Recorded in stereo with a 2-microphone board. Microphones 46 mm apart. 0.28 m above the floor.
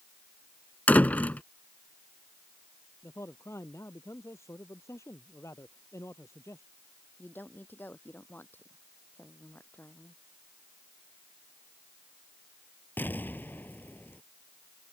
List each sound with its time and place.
0.9 s a door slam: 30° left (ahead or behind)
3.0 s a man speaking: 70° left (ahead or behind)
7.2 s a woman speaking: 45° left (ahead or behind)
13.0 s an explosion: 40° left (ahead or behind)